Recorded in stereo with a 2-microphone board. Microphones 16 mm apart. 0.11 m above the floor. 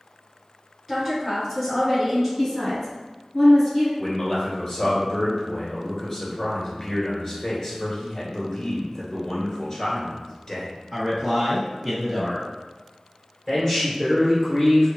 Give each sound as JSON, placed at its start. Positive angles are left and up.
{"t": 0.9, "sound": "a woman speaking", "side_deg": 0, "distance_m": 1.3}
{"t": 2.4, "sound": "a woman speaking", "side_deg": 30, "distance_m": 2.0}
{"t": 4.0, "sound": "a man speaking", "side_deg": 20, "distance_m": 1.3}
{"t": 10.9, "sound": "a man speaking", "side_deg": -15, "distance_m": 1.6}
{"t": 13.5, "sound": "a man speaking", "side_deg": 5, "distance_m": 1.9}